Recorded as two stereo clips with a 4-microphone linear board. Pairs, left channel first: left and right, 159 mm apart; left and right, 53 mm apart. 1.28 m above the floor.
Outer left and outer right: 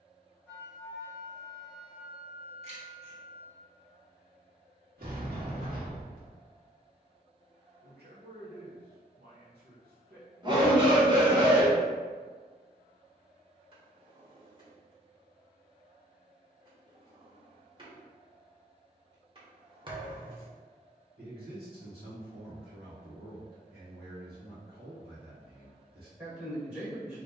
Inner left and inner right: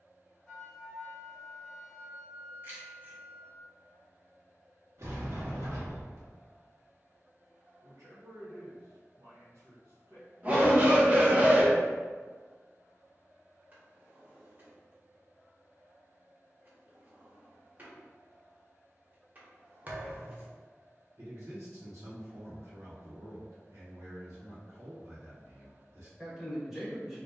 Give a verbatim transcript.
Whichever it is, my answer is fake. Oh, no, no, no! It exists in some form throughout the world, and where it is not called by that name, this... Captain Jacob,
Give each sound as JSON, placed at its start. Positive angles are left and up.
{"t": 0.5, "sound": "a flute", "side_deg": 10, "distance_m": 1.7}
{"t": 2.6, "sound": "keys jangling", "side_deg": -45, "distance_m": 1.2}
{"t": 5.0, "sound": "a sliding door", "side_deg": -65, "distance_m": 1.3}
{"t": 7.8, "sound": "a man speaking", "side_deg": -85, "distance_m": 1.2}
{"t": 10.4, "sound": "a shout", "side_deg": -30, "distance_m": 1.4}
{"t": 13.7, "sound": "a drawer", "side_deg": -30, "distance_m": 1.6}
{"t": 19.9, "sound": "a thud", "side_deg": -30, "distance_m": 0.8}
{"t": 21.2, "sound": "a man speaking", "side_deg": -75, "distance_m": 1.2}
{"t": 26.2, "sound": "a man speaking", "side_deg": -10, "distance_m": 1.9}